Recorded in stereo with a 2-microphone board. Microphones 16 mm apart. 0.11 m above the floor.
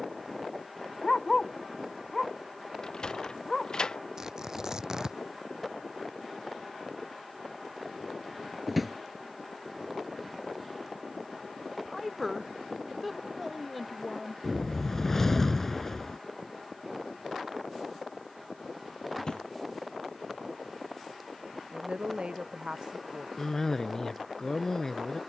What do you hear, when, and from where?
1.0 s a dog barking: 20° left (ahead or behind); by 3.7 s 25° left (ahead or behind)
2.8 s a sliding door: 50° left (ahead or behind)
4.2 s tearing paper: 35° right (ahead or behind)
8.7 s a drawer: 10° right (ahead or behind)
11.7 s a woman speaking: centre (ahead or behind)
14.4 s a whoosh: 20° left (ahead or behind)
19.2 s a drawer: 60° left (ahead or behind)
21.7 s a woman speaking: 65° right (ahead or behind)
23.4 s a cough: 25° left (ahead or behind)